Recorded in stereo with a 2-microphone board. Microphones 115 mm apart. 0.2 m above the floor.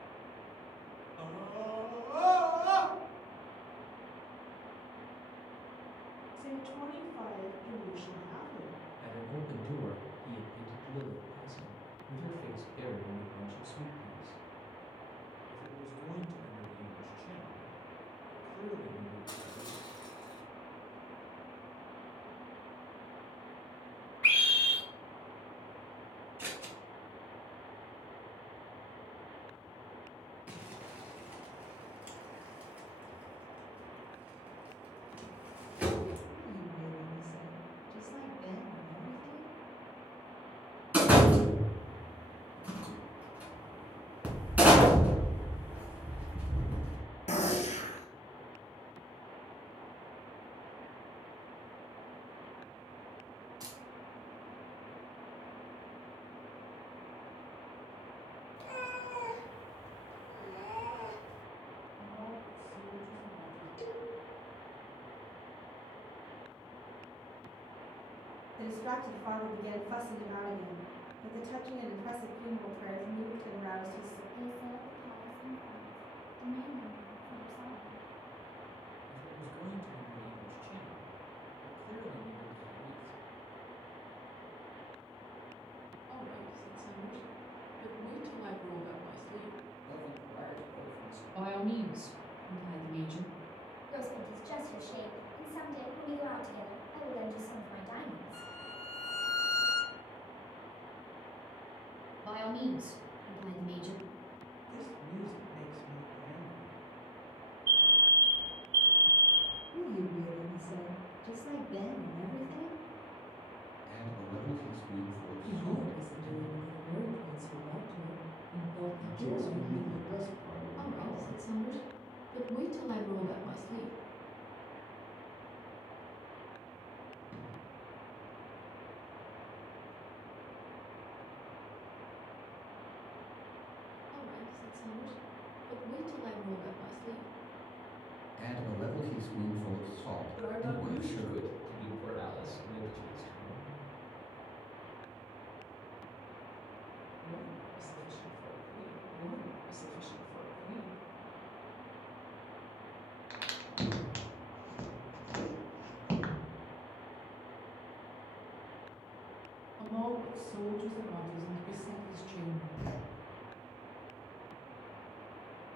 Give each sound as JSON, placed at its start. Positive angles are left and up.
{"t": 1.2, "sound": "a scream", "side_deg": -10, "distance_m": 1.1}
{"t": 6.4, "sound": "a woman speaking", "side_deg": -5, "distance_m": 1.6}
{"t": 9.0, "sound": "a man speaking", "side_deg": 25, "distance_m": 1.3}
{"t": 15.5, "sound": "a man speaking", "side_deg": 0, "distance_m": 1.7}
{"t": 19.3, "sound": "crushing", "side_deg": 40, "distance_m": 0.7}
{"t": 24.2, "sound": "a scream", "side_deg": 15, "distance_m": 1.7}
{"t": 26.4, "sound": "scissors", "side_deg": -20, "distance_m": 1.1}
{"t": 30.5, "sound": "crumpling", "side_deg": -10, "distance_m": 0.9}
{"t": 36.3, "sound": "a woman speaking", "side_deg": 10, "distance_m": 1.0}
{"t": 40.9, "sound": "a door slam", "side_deg": -15, "distance_m": 1.3}
{"t": 47.3, "sound": "a gunshot", "side_deg": 80, "distance_m": 0.6}
{"t": 53.6, "sound": "a camera shutter", "side_deg": -35, "distance_m": 1.1}
{"t": 58.6, "sound": "a cat meowing", "side_deg": 55, "distance_m": 1.4}
{"t": 62.0, "sound": "a woman speaking", "side_deg": 20, "distance_m": 1.8}
{"t": 63.8, "sound": "a cowbell", "side_deg": 20, "distance_m": 1.1}
{"t": 68.6, "sound": "a woman speaking", "side_deg": -35, "distance_m": 1.6}
{"t": 74.3, "sound": "a woman speaking", "side_deg": -35, "distance_m": 1.5}
{"t": 79.1, "sound": "a man speaking", "side_deg": -20, "distance_m": 1.0}
{"t": 86.1, "sound": "a woman speaking", "side_deg": -15, "distance_m": 1.2}
{"t": 89.9, "sound": "a man speaking", "side_deg": 20, "distance_m": 1.2}
{"t": 91.3, "sound": "a woman speaking", "side_deg": -10, "distance_m": 1.0}
{"t": 93.9, "sound": "a woman speaking", "side_deg": 35, "distance_m": 1.4}
{"t": 98.3, "sound": "a violin", "side_deg": 30, "distance_m": 1.2}
{"t": 102.2, "sound": "a woman speaking", "side_deg": -10, "distance_m": 1.3}
{"t": 104.7, "sound": "a woman speaking", "side_deg": -5, "distance_m": 1.3}
{"t": 107.7, "sound": "a fire alarm", "side_deg": 15, "distance_m": 2.0}
{"t": 109.7, "sound": "a woman speaking", "side_deg": -15, "distance_m": 2.0}
{"t": 113.9, "sound": "a man speaking", "side_deg": 15, "distance_m": 1.4}
{"t": 115.4, "sound": "a woman speaking", "side_deg": 5, "distance_m": 1.8}
{"t": 119.0, "sound": "a man speaking", "side_deg": -35, "distance_m": 1.8}
{"t": 120.8, "sound": "a woman speaking", "side_deg": 25, "distance_m": 1.5}
{"t": 127.3, "sound": "an explosion", "side_deg": -15, "distance_m": 0.6}
{"t": 134.1, "sound": "a woman speaking", "side_deg": -10, "distance_m": 1.0}
{"t": 138.4, "sound": "a man speaking", "side_deg": 10, "distance_m": 1.0}
{"t": 140.4, "sound": "a man speaking", "side_deg": 5, "distance_m": 1.4}
{"t": 147.2, "sound": "a woman speaking", "side_deg": -10, "distance_m": 1.2}
{"t": 149.1, "sound": "a woman speaking", "side_deg": 10, "distance_m": 1.4}
{"t": 153.3, "sound": "a crack", "side_deg": -20, "distance_m": 0.7}
{"t": 159.8, "sound": "a woman speaking", "side_deg": -10, "distance_m": 1.4}
{"t": 162.8, "sound": "a door slam", "side_deg": 25, "distance_m": 1.0}